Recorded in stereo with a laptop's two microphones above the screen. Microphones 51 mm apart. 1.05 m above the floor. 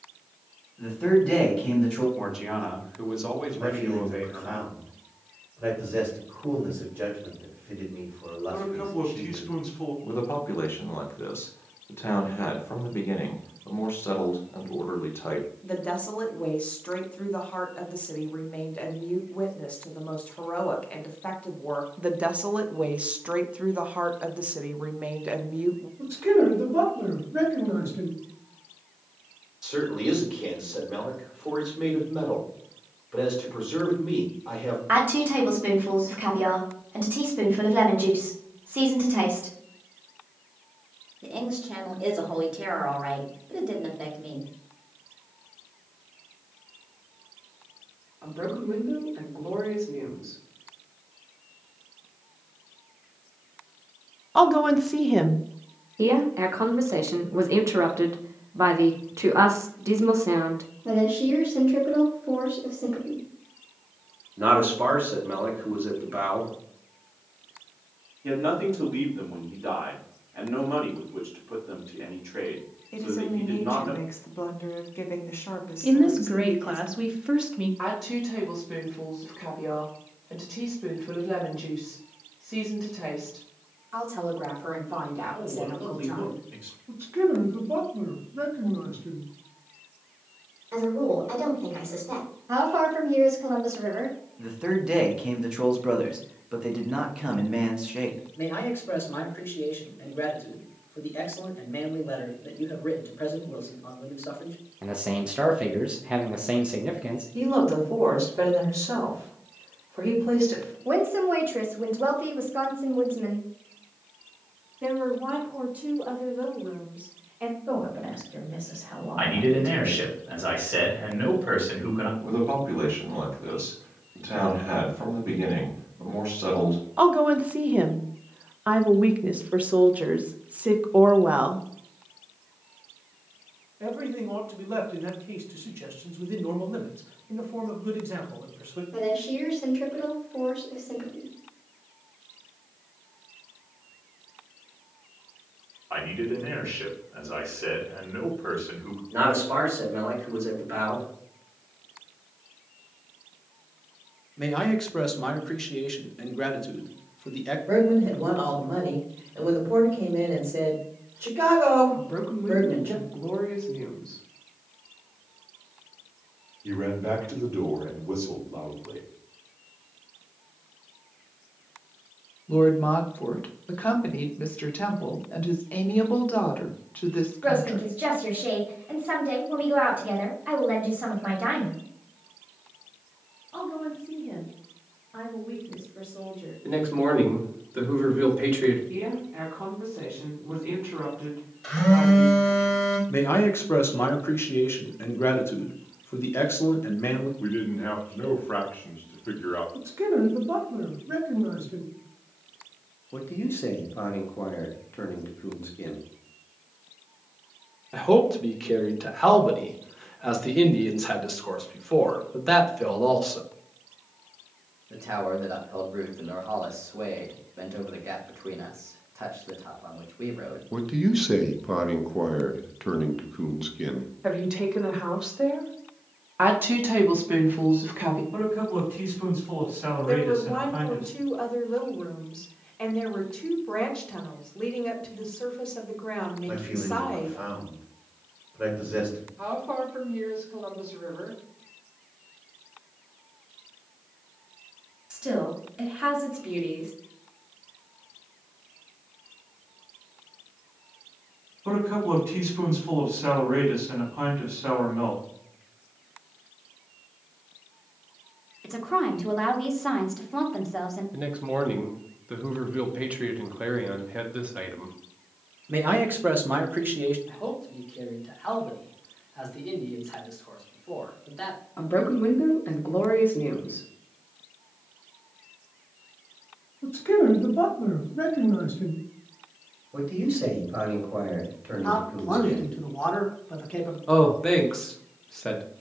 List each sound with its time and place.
0.8 s a man speaking: 10° left (ahead or behind), 1.2 m
2.1 s a man speaking: 15° right (ahead or behind), 1.3 m
3.6 s a man speaking: 40° right (ahead or behind), 2 m
8.5 s a man speaking: 10° left (ahead or behind), 0.8 m
10.0 s a man speaking: 55° left (ahead or behind), 0.6 m
15.6 s a woman speaking: 25° left (ahead or behind), 0.5 m
22.0 s a woman speaking: 25° right (ahead or behind), 0.5 m
26.0 s a man speaking: 65° right (ahead or behind), 2 m
29.6 s a man speaking: 10° right (ahead or behind), 1.3 m
34.9 s a woman speaking: 40° right (ahead or behind), 1.1 m
41.2 s a woman speaking: 20° right (ahead or behind), 1.3 m
48.2 s a woman speaking: 75° right (ahead or behind), 2 m
54.4 s a woman speaking: centre (ahead or behind), 0.5 m
56.0 s a woman speaking: 80° right, 0.6 m
60.9 s a woman speaking: 45° right (ahead or behind), 1.4 m
64.4 s a man speaking: 40° right (ahead or behind), 0.9 m
68.2 s a man speaking: 70° right (ahead or behind), 1.6 m
72.9 s a woman speaking: 55° left (ahead or behind), 0.7 m
75.8 s a woman speaking: 20° right (ahead or behind), 0.7 m
77.8 s a woman speaking: 15° right (ahead or behind), 1.3 m
83.9 s a woman speaking: 65° right (ahead or behind), 1.4 m
85.3 s a man speaking: 45° right (ahead or behind), 1.7 m
86.9 s a man speaking: 55° right (ahead or behind), 0.9 m
90.7 s a woman speaking: 70° right (ahead or behind), 2 m
92.5 s a woman speaking: 80° right, 1.0 m
94.4 s a man speaking: 15° right (ahead or behind), 0.6 m
98.4 s a man speaking: 50° left (ahead or behind), 1.2 m
104.8 s a man speaking: 20° right (ahead or behind), 0.5 m
107.3 s a woman speaking: 80° right, 1.7 m
110.8 s a woman speaking: 45° right (ahead or behind), 0.7 m
114.8 s a woman speaking: 30° right (ahead or behind), 0.9 m
117.7 s a woman speaking: 45° right (ahead or behind), 2.5 m
119.2 s a man speaking: 50° right (ahead or behind), 1.5 m
122.2 s a man speaking: 70° right (ahead or behind), 1.3 m
127.0 s a woman speaking: 30° right (ahead or behind), 0.5 m
133.8 s a man speaking: 55° right (ahead or behind), 0.9 m
138.9 s a woman speaking: centre (ahead or behind), 1.2 m
145.9 s a man speaking: 75° right (ahead or behind), 1.6 m
149.1 s a man speaking: 70° right (ahead or behind), 1.7 m
154.4 s a man speaking: 10° left (ahead or behind), 0.8 m
157.7 s a woman speaking: 65° right (ahead or behind), 1.7 m
161.9 s a woman speaking: centre (ahead or behind), 0.8 m
166.6 s a man speaking: 80° right, 1.9 m
172.5 s a woman speaking: 30° left (ahead or behind), 0.7 m
177.4 s a woman speaking: 30° right (ahead or behind), 1.1 m
183.5 s a woman speaking: 20° right (ahead or behind), 1.0 m
186.6 s a man speaking: 45° right (ahead or behind), 1.8 m
188.9 s a woman speaking: 40° right (ahead or behind), 1.2 m
191.6 s a phone buzzing: centre (ahead or behind), 1.3 m
193.1 s a man speaking: 55° left (ahead or behind), 0.5 m
197.4 s a man speaking: 40° left (ahead or behind), 0.6 m
199.7 s a man speaking: 65° right (ahead or behind), 1.0 m
203.1 s a man speaking: 50° left (ahead or behind), 0.7 m
207.9 s a man speaking: centre (ahead or behind), 0.9 m
214.9 s a man speaking: 75° right (ahead or behind), 1.1 m
220.7 s a man speaking: 5° right (ahead or behind), 0.6 m
224.2 s a woman speaking: 15° right (ahead or behind), 0.7 m
226.4 s a woman speaking: 40° right (ahead or behind), 0.6 m
228.3 s a man speaking: 50° right (ahead or behind), 1.5 m
230.1 s a woman speaking: 15° left (ahead or behind), 1.1 m
236.5 s a man speaking: 30° right (ahead or behind), 1.7 m
239.4 s a woman speaking: 45° right (ahead or behind), 2.0 m
245.1 s a woman speaking: 20° right (ahead or behind), 1.6 m
251.7 s a man speaking: 75° right (ahead or behind), 2 m
258.6 s a woman speaking: centre (ahead or behind), 0.9 m
261.1 s a man speaking: 25° right (ahead or behind), 0.6 m
265.7 s a man speaking: 45° right (ahead or behind), 0.6 m
267.3 s a man speaking: 5° left (ahead or behind), 0.8 m
271.8 s a woman speaking: 40° left (ahead or behind), 0.8 m
276.8 s a man speaking: 40° left (ahead or behind), 1.0 m
279.9 s a man speaking: 45° right (ahead or behind), 2 m
281.8 s a man speaking: 20° left (ahead or behind), 1.2 m
284.1 s a man speaking: 5° left (ahead or behind), 0.6 m